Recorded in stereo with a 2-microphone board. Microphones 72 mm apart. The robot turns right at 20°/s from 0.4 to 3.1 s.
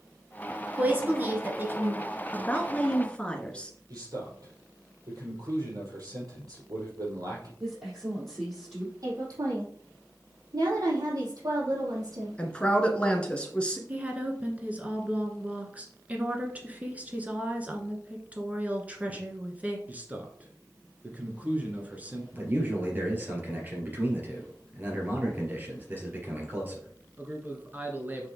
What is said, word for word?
Police believe that they can... About laying fires. He stopped. The conclusion of her sentence would have been lacking. His Excellency stooped. April twentieth. Now that I have these twelve little ones to... And proud Atlantis was... He had opened his oblong box in order to feast his eyes on the pictorial treasure within. He stopped. The conclusion of her sentence... But usually there is some connection between the two, and under modern conditions this is becoming closer. A group of idle labor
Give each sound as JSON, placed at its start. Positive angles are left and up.
{"t": 0.8, "sound": "a woman speaking", "side_deg": -25, "distance_m": 1.8}
{"t": 2.3, "sound": "a woman speaking", "side_deg": 20, "distance_m": 1.2}
{"t": 3.9, "sound": "a man speaking", "side_deg": -55, "distance_m": 4.0}
{"t": 7.6, "sound": "a woman speaking", "side_deg": -15, "distance_m": 4.0}
{"t": 9.0, "sound": "a woman speaking", "side_deg": -55, "distance_m": 4.0}
{"t": 12.4, "sound": "a woman speaking", "side_deg": 15, "distance_m": 1.6}
{"t": 13.9, "sound": "a woman speaking", "side_deg": -20, "distance_m": 1.4}
{"t": 19.9, "sound": "a man speaking", "side_deg": -20, "distance_m": 1.6}
{"t": 22.3, "sound": "a man speaking", "side_deg": -25, "distance_m": 3.0}
{"t": 27.2, "sound": "a man speaking", "side_deg": -25, "distance_m": 1.3}